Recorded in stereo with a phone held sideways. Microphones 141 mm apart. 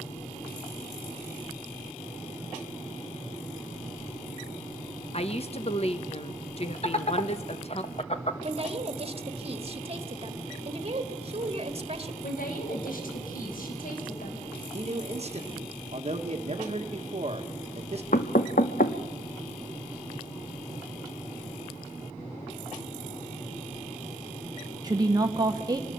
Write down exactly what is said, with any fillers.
I used to believe him to have been wonders of talent. When Diana dished the keys, she tasted them, and a very peculiar expression. When Diana dished the keys, she tasted them. He knew instantly, although he had never heard it before, that this was Should he knock off eight?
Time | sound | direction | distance
5.1 | a woman speaking | 45° left (ahead or behind) | 0.9 m
6.8 | laughter | 45° left (ahead or behind) | 1.4 m
8.4 | a woman speaking | 40° right (ahead or behind) | 1.5 m
12.2 | a woman speaking | 80° left | 5 m
14.7 | a man speaking | 50° right (ahead or behind) | 1.2 m
18.1 | knocking | 85° left | 0.8 m
24.8 | a woman speaking | 30° right (ahead or behind) | 0.8 m